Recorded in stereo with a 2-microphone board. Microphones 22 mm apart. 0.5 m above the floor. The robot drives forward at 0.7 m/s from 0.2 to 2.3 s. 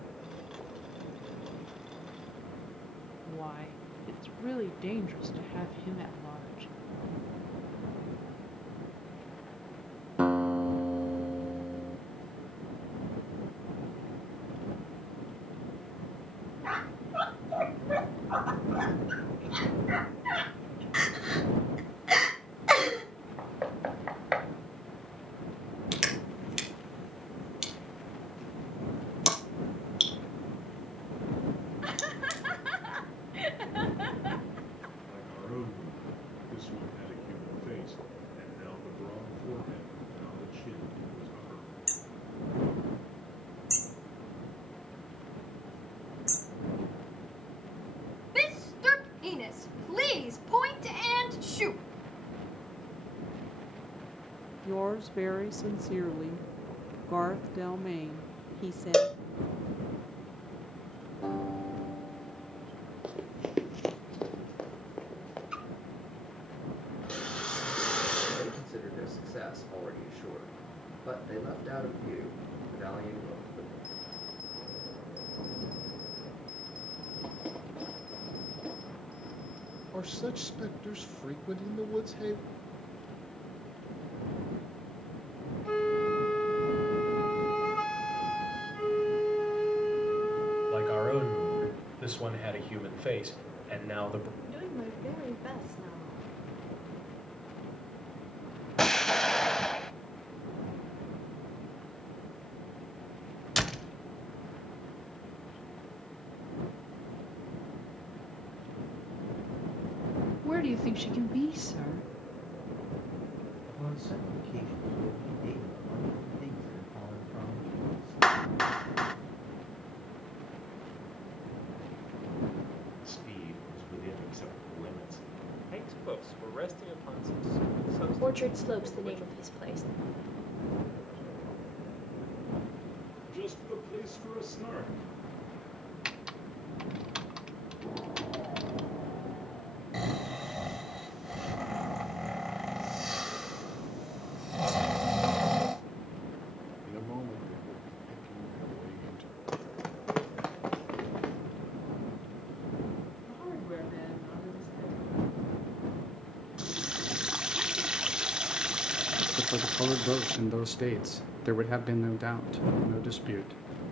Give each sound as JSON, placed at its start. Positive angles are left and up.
{"t": 3.3, "sound": "a woman speaking", "side_deg": 30, "distance_m": 0.9}
{"t": 10.2, "sound": "a guitar", "side_deg": -65, "distance_m": 0.8}
{"t": 16.6, "sound": "a squeak", "side_deg": -45, "distance_m": 2.5}
{"t": 20.9, "sound": "crying", "side_deg": -25, "distance_m": 2.5}
{"t": 23.4, "sound": "knocking", "side_deg": -15, "distance_m": 1.5}
{"t": 25.9, "sound": "crushing", "side_deg": -20, "distance_m": 3.5}
{"t": 31.8, "sound": "laughter", "side_deg": -45, "distance_m": 2.5}
{"t": 35.1, "sound": "a man speaking", "side_deg": -10, "distance_m": 5.0}
{"t": 41.9, "sound": "hammering", "side_deg": -5, "distance_m": 3.0}
{"t": 48.4, "sound": "a shout", "side_deg": -10, "distance_m": 1.0}
{"t": 54.6, "sound": "a woman speaking", "side_deg": -5, "distance_m": 0.8}
{"t": 58.9, "sound": "a cowbell", "side_deg": 30, "distance_m": 0.6}
{"t": 61.2, "sound": "a guitar", "side_deg": 25, "distance_m": 8.0}
{"t": 63.0, "sound": "running footsteps", "side_deg": -65, "distance_m": 1.0}
{"t": 65.5, "sound": "a splash", "side_deg": -45, "distance_m": 2.5}
{"t": 67.0, "sound": "a whoosh", "side_deg": 45, "distance_m": 3.5}
{"t": 68.4, "sound": "a man speaking", "side_deg": 0, "distance_m": 7.0}
{"t": 73.8, "sound": "an alarm clock", "side_deg": -65, "distance_m": 5.0}
{"t": 79.9, "sound": "a man speaking", "side_deg": -25, "distance_m": 1.2}
{"t": 85.7, "sound": "a flute", "side_deg": 35, "distance_m": 2.5}
{"t": 90.7, "sound": "a man speaking", "side_deg": -60, "distance_m": 3.0}
{"t": 94.4, "sound": "a woman speaking", "side_deg": -40, "distance_m": 1.8}
{"t": 98.8, "sound": "an explosion", "side_deg": 20, "distance_m": 0.6}
{"t": 103.6, "sound": "a door slam", "side_deg": 5, "distance_m": 1.5}
{"t": 110.4, "sound": "a woman speaking", "side_deg": -10, "distance_m": 1.3}
{"t": 113.7, "sound": "a man speaking", "side_deg": 15, "distance_m": 3.0}
{"t": 118.2, "sound": "a clap", "side_deg": 25, "distance_m": 0.9}
{"t": 123.0, "sound": "a man speaking", "side_deg": 45, "distance_m": 4.0}
{"t": 125.7, "sound": "a man speaking", "side_deg": 35, "distance_m": 1.7}
{"t": 128.2, "sound": "a woman speaking", "side_deg": 0, "distance_m": 2.0}
{"t": 133.2, "sound": "a man speaking", "side_deg": 30, "distance_m": 9.0}
{"t": 136.1, "sound": "typing on a keyboard", "side_deg": -35, "distance_m": 0.8}
{"t": 137.8, "sound": "an explosion", "side_deg": 35, "distance_m": 5.5}
{"t": 139.9, "sound": "snoring", "side_deg": -15, "distance_m": 1.1}
{"t": 146.8, "sound": "a man speaking", "side_deg": -40, "distance_m": 1.6}
{"t": 149.5, "sound": "running footsteps", "side_deg": 10, "distance_m": 0.9}
{"t": 153.2, "sound": "a woman speaking", "side_deg": 55, "distance_m": 5.0}
{"t": 156.6, "sound": "a running tap", "side_deg": -40, "distance_m": 0.7}
{"t": 159.4, "sound": "a man speaking", "side_deg": -15, "distance_m": 0.9}